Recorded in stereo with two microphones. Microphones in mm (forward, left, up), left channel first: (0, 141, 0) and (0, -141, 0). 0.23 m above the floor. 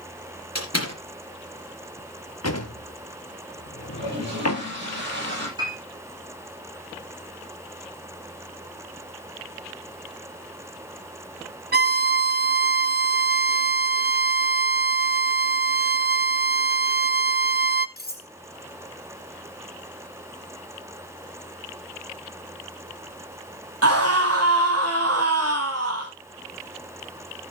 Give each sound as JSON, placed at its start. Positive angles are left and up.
{"t": 0.6, "sound": "a door slam", "side_deg": 65, "distance_m": 3.5}
{"t": 2.4, "sound": "a drawer", "side_deg": 65, "distance_m": 1.4}
{"t": 3.9, "sound": "a toilet flushing", "side_deg": -40, "distance_m": 8.0}
{"t": 5.6, "sound": "a piano", "side_deg": -15, "distance_m": 5.5}
{"t": 11.7, "sound": "a violin", "side_deg": -35, "distance_m": 0.5}
{"t": 18.0, "sound": "cutlery clinking", "side_deg": 35, "distance_m": 1.6}
{"t": 23.8, "sound": "a scream", "side_deg": -60, "distance_m": 1.8}